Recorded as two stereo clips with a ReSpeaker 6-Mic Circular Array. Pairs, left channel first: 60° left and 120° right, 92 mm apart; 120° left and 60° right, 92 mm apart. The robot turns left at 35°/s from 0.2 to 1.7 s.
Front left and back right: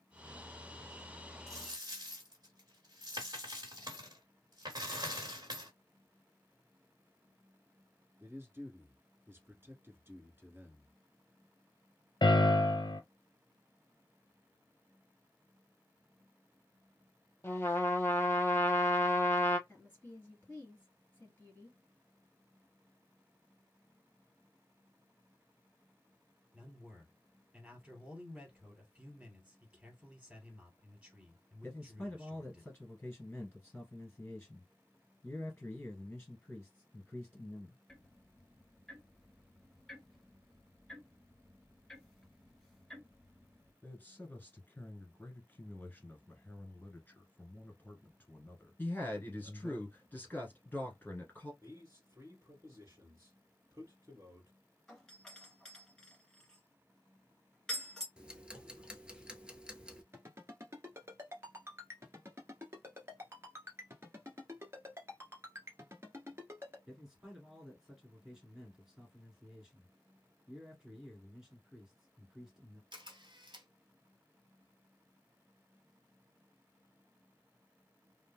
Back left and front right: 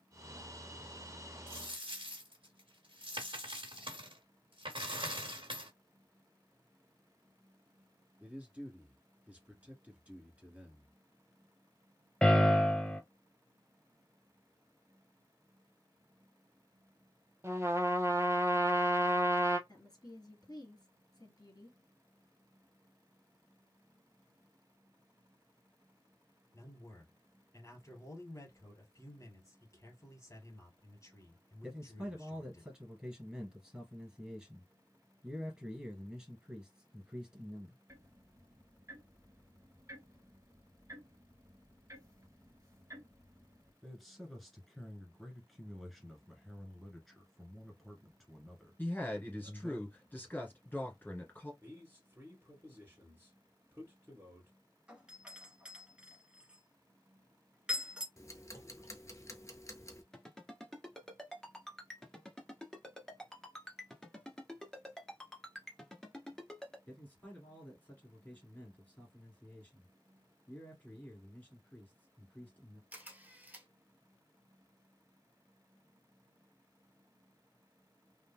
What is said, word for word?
It is duty, his protective duty to them. That must be as you please, said Beauty. None were, and after holding Redcoat a few minutes, he carefully set him up in a tree. And yet in spite of all that such a vocation meant of self-renunciation, year after year the mission priests increased in number. They had set us to carrying a great accumulation of Maharan literature from one apartment to another. He had, it is and true, then discussed doctrine at col- These three propositions put to vote. Yet in spite of all that such a vocation meant of self-renunciation, year after year the mission priests increased in number.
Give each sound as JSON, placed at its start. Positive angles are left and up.
{"t": 1.5, "sound": "a dropped coin", "azimuth_deg": -70, "distance_m": 1.4}
{"t": 8.2, "sound": "a man speaking", "azimuth_deg": -110, "distance_m": 1.3}
{"t": 12.2, "sound": "a piano", "azimuth_deg": 40, "distance_m": 0.6}
{"t": 17.4, "sound": "a trumpet", "azimuth_deg": -5, "distance_m": 0.7}
{"t": 19.7, "sound": "a woman speaking", "azimuth_deg": 125, "distance_m": 2.5}
{"t": 26.5, "sound": "a man speaking", "azimuth_deg": 165, "distance_m": 2.0}
{"t": 31.6, "sound": "a man speaking", "azimuth_deg": 5, "distance_m": 1.2}
{"t": 37.9, "sound": "ticking", "azimuth_deg": -25, "distance_m": 2.0}
{"t": 43.8, "sound": "a man speaking", "azimuth_deg": 35, "distance_m": 1.2}
{"t": 48.8, "sound": "a woman speaking", "azimuth_deg": 90, "distance_m": 1.4}
{"t": 51.6, "sound": "a man speaking", "azimuth_deg": -95, "distance_m": 1.6}
{"t": 54.9, "sound": "a doorbell", "azimuth_deg": -10, "distance_m": 1.8}
{"t": 58.2, "sound": "ticking", "azimuth_deg": 165, "distance_m": 0.8}
{"t": 60.1, "sound": "a ringtone", "azimuth_deg": -160, "distance_m": 1.1}
{"t": 66.9, "sound": "a man speaking", "azimuth_deg": 165, "distance_m": 1.6}
{"t": 72.9, "sound": "a camera shutter", "azimuth_deg": -130, "distance_m": 1.0}